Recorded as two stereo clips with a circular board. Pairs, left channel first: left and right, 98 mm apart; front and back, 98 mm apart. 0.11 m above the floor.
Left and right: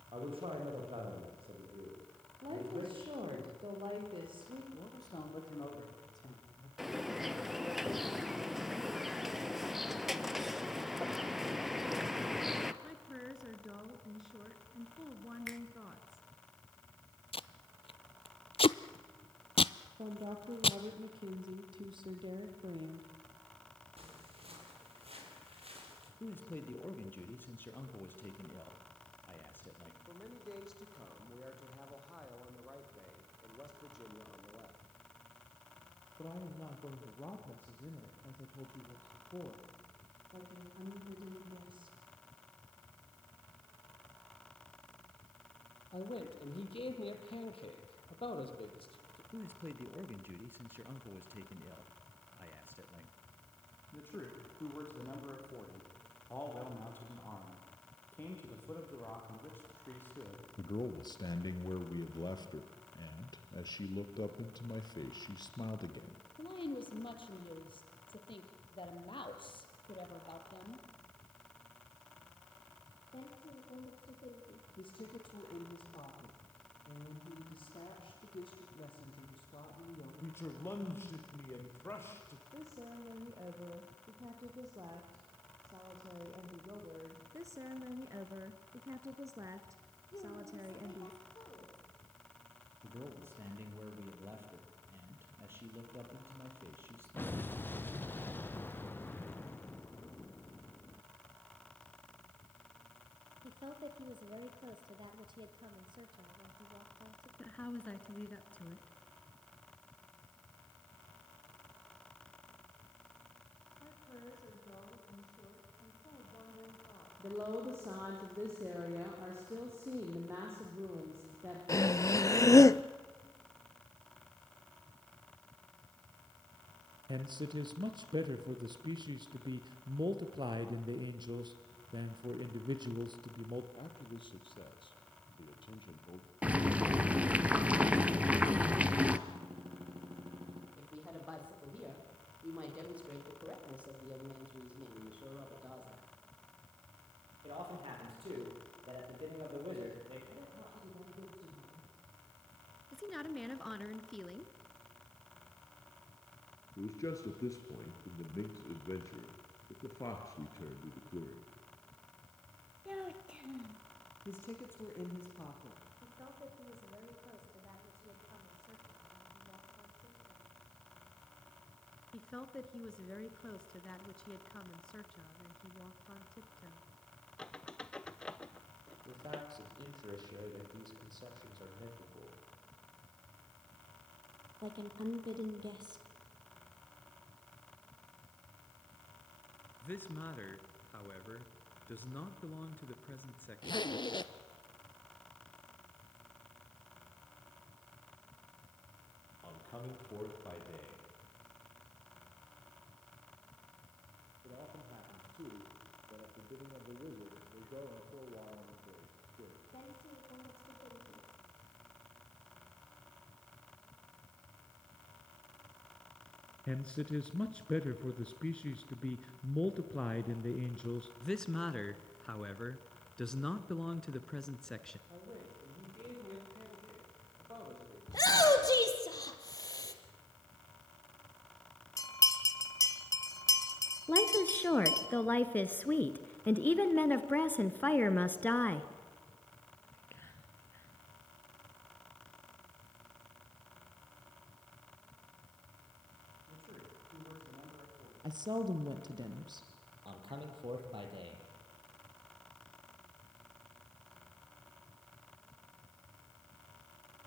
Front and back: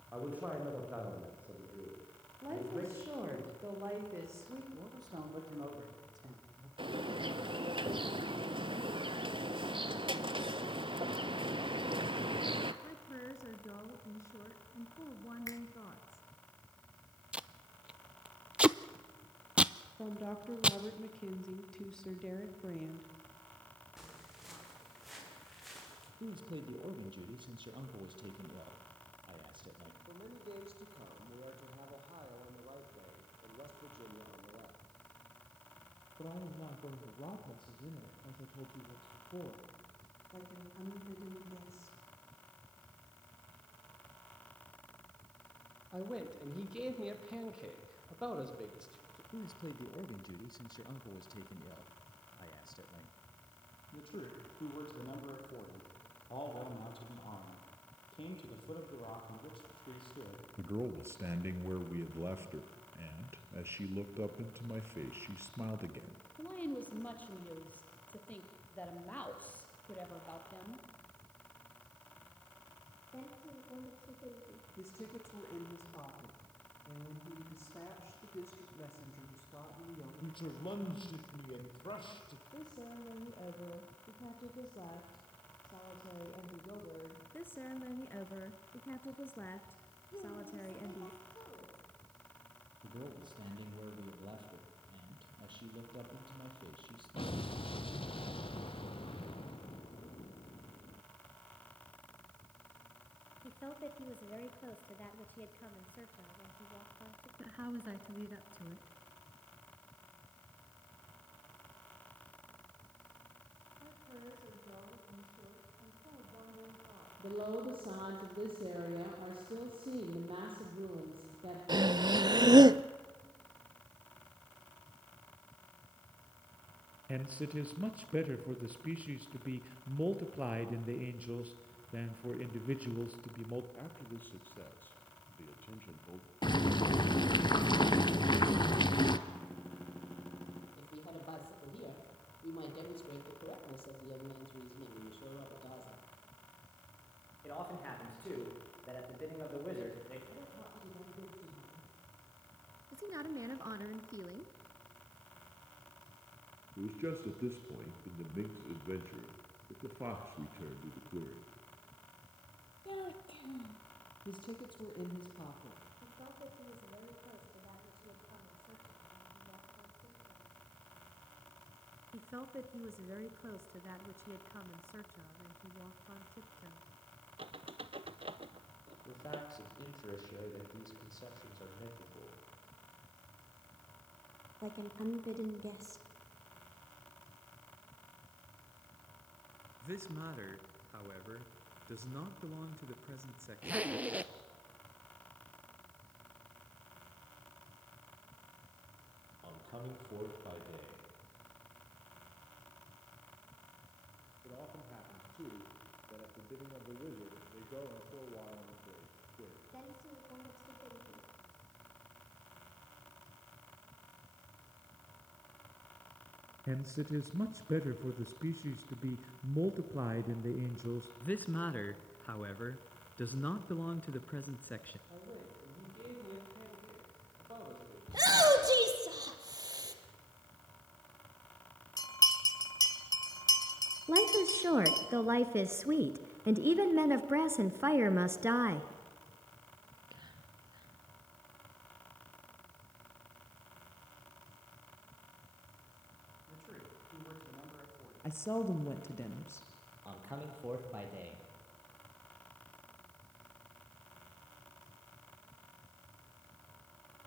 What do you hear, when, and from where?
0.1 s a man speaking: 105° right, 6 m
2.4 s a woman speaking: 115° right, 7 m
4.7 s a man speaking: 135° left, 6.5 m
6.8 s a bird: 175° right, 1.2 m
12.8 s a woman speaking: 10° right, 1.7 m
15.5 s a finger snap: 5° left, 1.2 m
17.3 s tape being pulled: 100° left, 0.6 m
20.0 s a woman speaking: 80° right, 3 m
24.0 s footsteps: 95° right, 9 m; by 26.1 s 85° right, 8.5 m
26.2 s a man speaking: 155° left, 3 m
30.1 s a man speaking: 175° right, 4.5 m
36.2 s a woman speaking: 20° left, 2.5 m
40.3 s a woman speaking: 60° right, 6.5 m
45.9 s a man speaking: 100° left, 3.5 m
49.3 s a man speaking: 30° right, 2.0 m
53.9 s a man speaking: 20° left, 5 m
60.6 s a man speaking: 120° left, 2 m
66.4 s a woman speaking: 75° left, 3.5 m
73.1 s a woman speaking: 75° left, 4.5 m
74.8 s a woman speaking: 70° left, 5.5 m
80.2 s a man speaking: 25° left, 4.5 m
82.5 s a woman speaking: 40° right, 3 m
87.3 s a woman speaking: 55° right, 1.4 m
90.1 s a woman speaking: 45° left, 6 m
92.8 s a man speaking: 155° right, 4 m
97.2 s an explosion: 20° left, 0.9 m
103.4 s a woman speaking: 70° right, 2.5 m
107.4 s a woman speaking: 140° left, 1.4 m
113.8 s a woman speaking: 140° left, 5.5 m
117.2 s a woman speaking: 155° right, 4.5 m
121.7 s breathing: 140° left, 0.6 m
127.1 s a man speaking: 105° right, 2 m
133.8 s a man speaking: 70° left, 3 m
136.4 s boiling: 15° right, 1.2 m
139.3 s a gunshot: 75° right, 3.5 m
140.8 s a woman speaking: 15° right, 6 m
147.4 s a man speaking: 75° right, 10 m
150.3 s a woman speaking: 115° right, 6.5 m
152.9 s a woman speaking: 175° left, 1.3 m
156.8 s a man speaking: 125° left, 2 m
162.8 s a child speaking: 10° right, 2 m
164.2 s a woman speaking: 25° left, 2.5 m
166.0 s a woman speaking: 150° right, 6 m
172.1 s a woman speaking: 160° left, 1.4 m
177.4 s a squeak: 170° left, 0.5 m
179.1 s a man speaking: 50° right, 5 m
184.6 s a woman speaking: 125° right, 3 m
189.8 s a man speaking: 145° left, 1.6 m
193.6 s a zipper: 110° left, 1.0 m
199.4 s a man speaking: 165° left, 4 m
204.4 s a man speaking: 85° right, 3 m
209.7 s a woman speaking: 95° left, 6.5 m
216.7 s a man speaking: 160° left, 1.2 m
221.2 s a man speaking: 20° left, 1.1 m
225.1 s a man speaking: 145° right, 9 m
228.1 s a shout: 135° left, 2.5 m
232.0 s a bell: 40° left, 1.6 m
234.1 s a woman speaking: 145° left, 1.4 m
239.8 s whispering: 150° left, 2.5 m
246.5 s a man speaking: 95° right, 8.5 m
248.2 s a woman speaking: 60° right, 2 m
250.1 s a man speaking: 110° right, 4.5 m